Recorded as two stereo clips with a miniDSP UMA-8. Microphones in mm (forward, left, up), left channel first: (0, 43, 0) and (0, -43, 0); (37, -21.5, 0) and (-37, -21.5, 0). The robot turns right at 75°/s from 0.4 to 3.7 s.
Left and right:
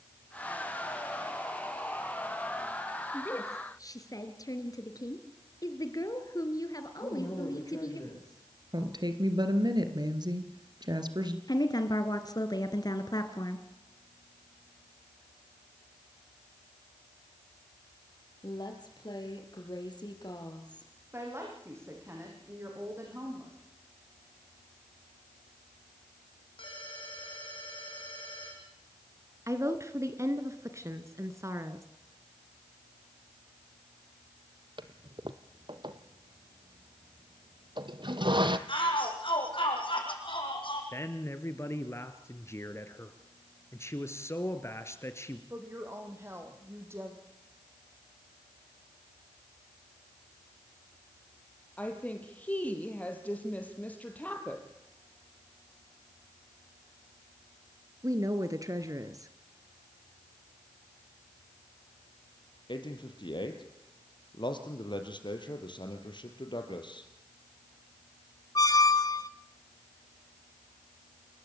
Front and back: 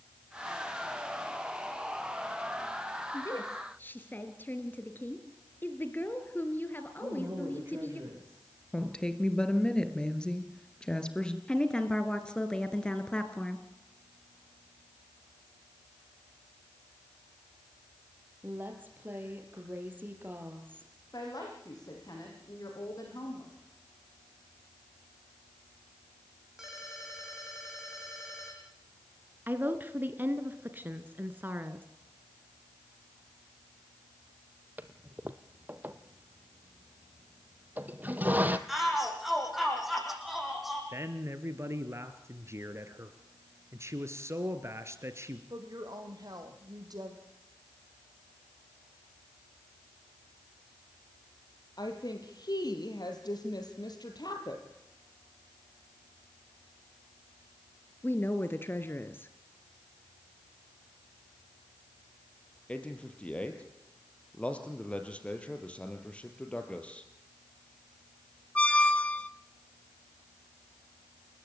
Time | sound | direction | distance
3.1 | a woman speaking | 15° left | 2.5 m
7.0 | a woman speaking | 135° left | 7 m
8.7 | a woman speaking | 75° right | 2.5 m
11.5 | a woman speaking | 75° left | 2.5 m
18.4 | a woman speaking | 120° left | 4 m
21.1 | a woman speaking | 30° right | 8.5 m
26.6 | a ringtone | 95° left | 5.5 m
29.5 | a woman speaking | 130° right | 1.9 m
34.8 | a toilet flushing | 115° right | 1.2 m
38.7 | a shout | 95° left | 6 m
40.9 | a man speaking | 140° left | 1.9 m
45.5 | a woman speaking | 150° right | 4.5 m
51.8 | a woman speaking | 15° left | 4 m
58.0 | a woman speaking | 55° right | 1.9 m
62.7 | a man speaking | 70° left | 3.5 m
68.5 | a squeak | 70° left | 0.7 m